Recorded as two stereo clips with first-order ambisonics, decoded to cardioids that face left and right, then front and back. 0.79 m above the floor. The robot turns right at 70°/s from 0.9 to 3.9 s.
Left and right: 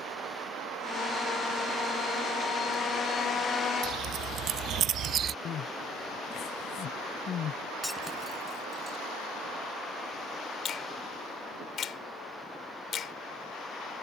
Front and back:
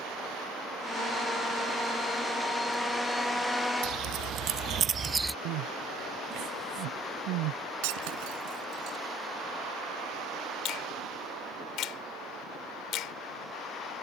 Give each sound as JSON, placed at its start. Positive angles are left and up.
{"t": 3.8, "sound": "footsteps", "azimuth_deg": -145}
{"t": 5.5, "sound": "crying", "azimuth_deg": 145}
{"t": 7.8, "sound": "breaking glass", "azimuth_deg": 180}
{"t": 10.7, "sound": "a finger snap", "azimuth_deg": 35}